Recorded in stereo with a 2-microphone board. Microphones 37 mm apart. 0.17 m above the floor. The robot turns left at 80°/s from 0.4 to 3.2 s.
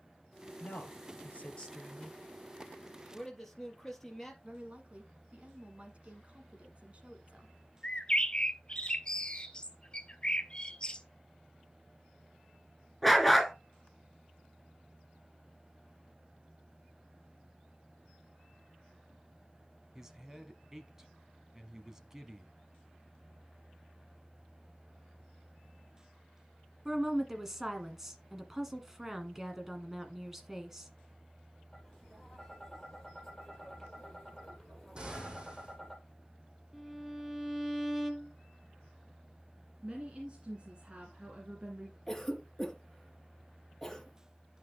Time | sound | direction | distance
0.6 | a woman speaking | 110° left | 3 m
3.1 | a man speaking | 5° right (ahead or behind) | 3 m
4.4 | a woman speaking | 40° right (ahead or behind) | 1.6 m
7.8 | a bird | 30° left (ahead or behind) | 0.7 m
13.0 | a dog barking | centre (ahead or behind) | 1.0 m
19.9 | a man speaking | 20° right (ahead or behind) | 1.1 m
26.9 | a woman speaking | 15° right (ahead or behind) | 1.6 m
31.7 | tapping | 10° left (ahead or behind) | 5 m
35.0 | an explosion | 30° right (ahead or behind) | 3 m
36.7 | a violin | 10° right (ahead or behind) | 1.4 m
39.8 | a woman speaking | 35° right (ahead or behind) | 2 m
42.1 | a cough | 10° left (ahead or behind) | 2.5 m